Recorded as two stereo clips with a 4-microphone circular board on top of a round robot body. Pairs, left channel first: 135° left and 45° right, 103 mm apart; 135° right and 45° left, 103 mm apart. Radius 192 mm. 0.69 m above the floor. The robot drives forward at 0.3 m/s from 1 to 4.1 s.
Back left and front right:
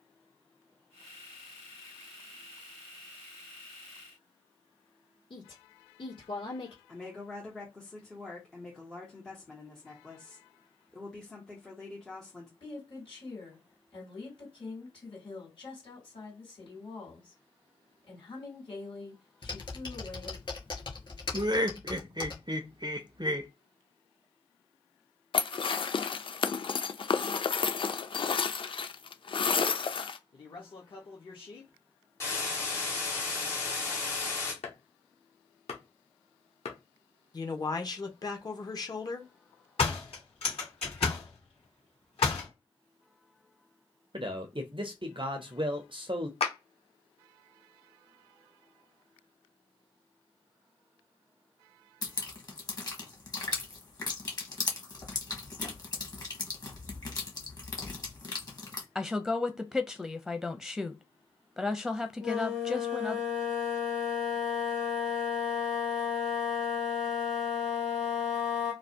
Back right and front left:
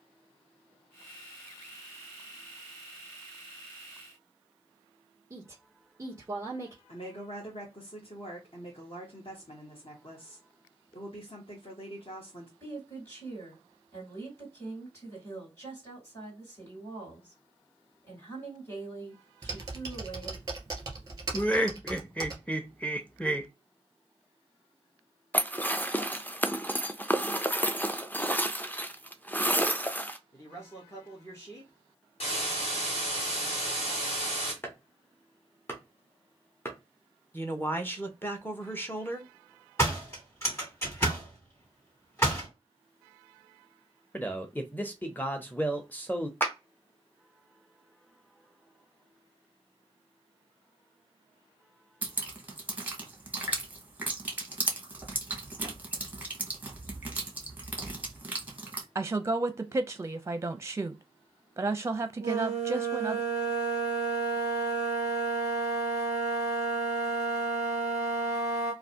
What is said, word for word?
Eat. Eat while I make... I may go rather recklessly to work and make a large investment in this necklace. It will be something for Lady Jocelyn to... Be of good cheer, and lead the king to the hill just outside the city walls. And humming gaily, she flew away. Did he rustle a couple of your sheep? Do you know why she looked back over her shoulder? Though, if this be God's will, so... I shall go with the Pytchley if I don't shoot, but I shall have to get up just when other...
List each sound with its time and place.
5.3 s a woman speaking: 105° left, 1.9 m
6.9 s a woman speaking: 140° right, 1.2 m
12.6 s a woman speaking: 155° left, 2.5 m
19.4 s typing on a keyboard: 100° left, 1.4 m
21.3 s laughter: 60° right, 0.5 m
25.3 s dishes clattering: 155° left, 0.5 m
30.3 s a man speaking: 165° left, 1.0 m
32.2 s a hiss: 160° right, 0.8 m
34.6 s chopping: 155° left, 0.9 m
37.3 s a man speaking: 165° left, 1.0 m
39.8 s a door slam: 160° left, 2.5 m
44.1 s a man speaking: 65° right, 0.6 m
46.4 s a clap: 155° left, 1.0 m
52.0 s dripping: 110° left, 1.4 m
59.0 s a woman speaking: 40° left, 0.6 m
62.2 s a flute: 90° left, 0.5 m